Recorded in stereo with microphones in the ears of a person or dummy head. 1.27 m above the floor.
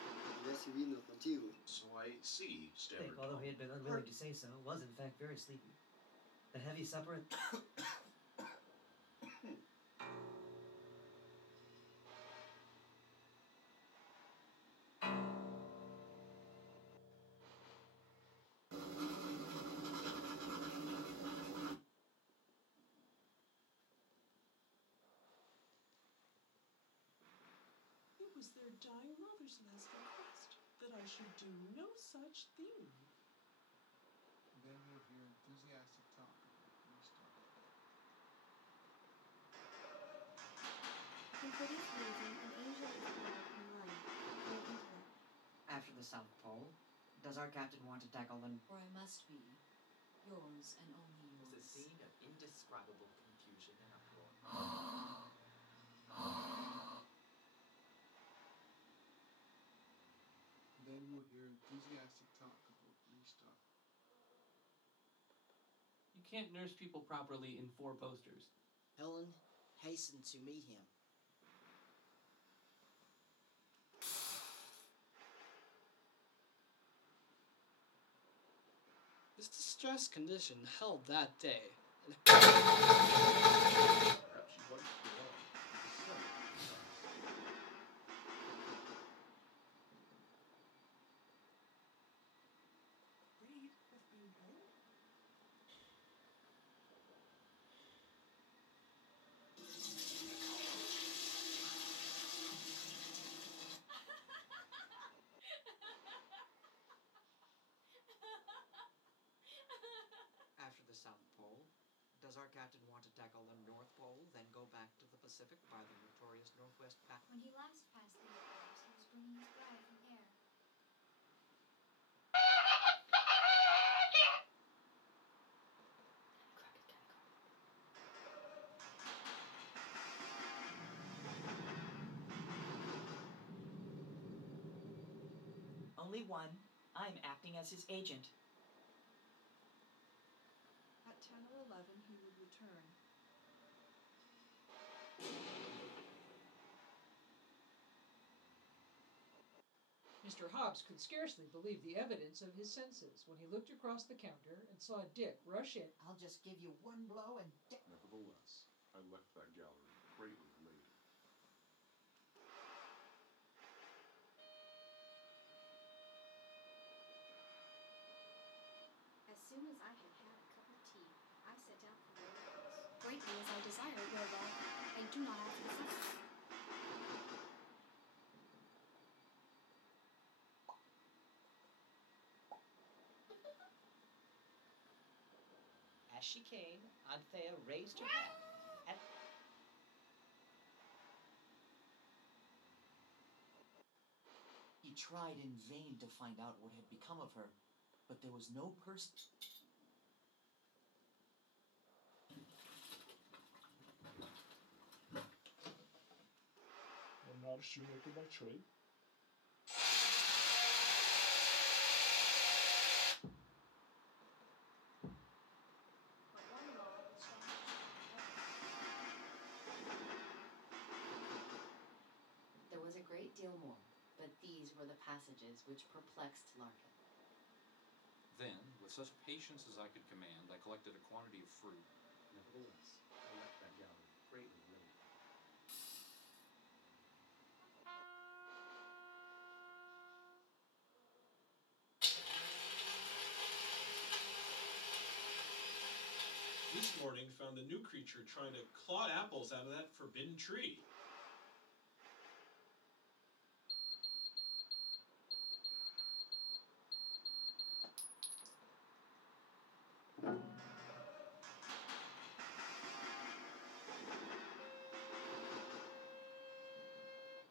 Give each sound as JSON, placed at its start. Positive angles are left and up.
{"t": 0.4, "sound": "a man speaking", "side_deg": 65, "distance_m": 0.6}
{"t": 1.7, "sound": "a man speaking", "side_deg": 65, "distance_m": 1.6}
{"t": 3.0, "sound": "a man speaking", "side_deg": 15, "distance_m": 1.1}
{"t": 7.3, "sound": "a cough", "side_deg": 50, "distance_m": 1.0}
{"t": 10.0, "sound": "a piano", "side_deg": -80, "distance_m": 0.5}
{"t": 15.0, "sound": "a piano", "side_deg": 65, "distance_m": 1.6}
{"t": 18.7, "sound": "writing", "side_deg": -85, "distance_m": 0.9}
{"t": 28.2, "sound": "a woman speaking", "side_deg": 80, "distance_m": 0.8}
{"t": 34.5, "sound": "a man speaking", "side_deg": -20, "distance_m": 1.3}
{"t": 41.4, "sound": "a woman speaking", "side_deg": 65, "distance_m": 1.5}
{"t": 45.7, "sound": "a man speaking", "side_deg": -10, "distance_m": 1.0}
{"t": 48.7, "sound": "a woman speaking", "side_deg": -30, "distance_m": 1.1}
{"t": 51.4, "sound": "a man speaking", "side_deg": 75, "distance_m": 1.2}
{"t": 53.8, "sound": "breathing", "side_deg": -5, "distance_m": 0.6}
{"t": 60.8, "sound": "a man speaking", "side_deg": -35, "distance_m": 0.8}
{"t": 66.1, "sound": "a man speaking", "side_deg": 5, "distance_m": 1.2}
{"t": 69.0, "sound": "a man speaking", "side_deg": 55, "distance_m": 0.8}
{"t": 74.0, "sound": "a hiss", "side_deg": 60, "distance_m": 0.6}
{"t": 79.4, "sound": "a man speaking", "side_deg": 45, "distance_m": 0.5}
{"t": 82.3, "sound": "a drill", "side_deg": 50, "distance_m": 1.2}
{"t": 84.2, "sound": "a man speaking", "side_deg": 50, "distance_m": 0.7}
{"t": 86.5, "sound": "a whoosh", "side_deg": 60, "distance_m": 1.8}
{"t": 93.4, "sound": "a woman speaking", "side_deg": 55, "distance_m": 1.2}
{"t": 95.7, "sound": "breathing", "side_deg": -20, "distance_m": 1.5}
{"t": 99.6, "sound": "a toilet flushing", "side_deg": 25, "distance_m": 0.6}
{"t": 103.9, "sound": "laughter", "side_deg": -35, "distance_m": 1.1}
{"t": 110.6, "sound": "a man speaking", "side_deg": 60, "distance_m": 0.8}
{"t": 117.3, "sound": "a woman speaking", "side_deg": 65, "distance_m": 1.8}
{"t": 122.3, "sound": "a scream", "side_deg": 60, "distance_m": 1.5}
{"t": 126.3, "sound": "whispering", "side_deg": 40, "distance_m": 1.2}
{"t": 130.7, "sound": "breathing", "side_deg": -15, "distance_m": 1.4}
{"t": 136.0, "sound": "a man speaking", "side_deg": 15, "distance_m": 0.8}
{"t": 141.1, "sound": "a woman speaking", "side_deg": 75, "distance_m": 0.9}
{"t": 145.2, "sound": "an explosion", "side_deg": 40, "distance_m": 0.8}
{"t": 150.2, "sound": "a woman speaking", "side_deg": -45, "distance_m": 0.5}
{"t": 156.0, "sound": "a man speaking", "side_deg": -20, "distance_m": 1.4}
{"t": 157.8, "sound": "a man speaking", "side_deg": -15, "distance_m": 0.7}
{"t": 164.4, "sound": "a violin", "side_deg": 20, "distance_m": 1.4}
{"t": 169.3, "sound": "a woman speaking", "side_deg": 55, "distance_m": 1.7}
{"t": 173.0, "sound": "a woman speaking", "side_deg": 75, "distance_m": 0.7}
{"t": 175.8, "sound": "crushing", "side_deg": 55, "distance_m": 0.7}
{"t": 180.7, "sound": "a pop", "side_deg": -30, "distance_m": 0.6}
{"t": 183.3, "sound": "laughter", "side_deg": 65, "distance_m": 1.6}
{"t": 186.1, "sound": "a man speaking", "side_deg": -45, "distance_m": 0.6}
{"t": 187.9, "sound": "a cat meowing", "side_deg": -20, "distance_m": 0.6}
{"t": 194.8, "sound": "a man speaking", "side_deg": -20, "distance_m": 0.6}
{"t": 199.2, "sound": "a dropped coin", "side_deg": -15, "distance_m": 0.8}
{"t": 202.3, "sound": "boiling", "side_deg": 50, "distance_m": 1.5}
{"t": 205.4, "sound": "a drawer", "side_deg": 45, "distance_m": 1.0}
{"t": 207.2, "sound": "a man speaking", "side_deg": 15, "distance_m": 0.6}
{"t": 209.7, "sound": "a scream", "side_deg": 55, "distance_m": 1.4}
{"t": 213.2, "sound": "a thud", "side_deg": 50, "distance_m": 1.8}
{"t": 216.3, "sound": "a woman speaking", "side_deg": 55, "distance_m": 1.5}
{"t": 222.7, "sound": "a woman speaking", "side_deg": -25, "distance_m": 1.0}
{"t": 228.3, "sound": "a man speaking", "side_deg": 55, "distance_m": 0.7}
{"t": 232.3, "sound": "a man speaking", "side_deg": 70, "distance_m": 1.4}
{"t": 235.7, "sound": "a hiss", "side_deg": 70, "distance_m": 1.0}
{"t": 237.6, "sound": "a trumpet", "side_deg": -35, "distance_m": 0.6}
{"t": 242.0, "sound": "a blender", "side_deg": 45, "distance_m": 1.7}
{"t": 246.7, "sound": "a man speaking", "side_deg": 80, "distance_m": 1.5}
{"t": 253.7, "sound": "an alarm clock", "side_deg": 45, "distance_m": 0.6}
{"t": 258.0, "sound": "a clink", "side_deg": -60, "distance_m": 1.1}
{"t": 260.2, "sound": "a piano", "side_deg": 50, "distance_m": 0.6}
{"t": 264.6, "sound": "a violin", "side_deg": -15, "distance_m": 1.3}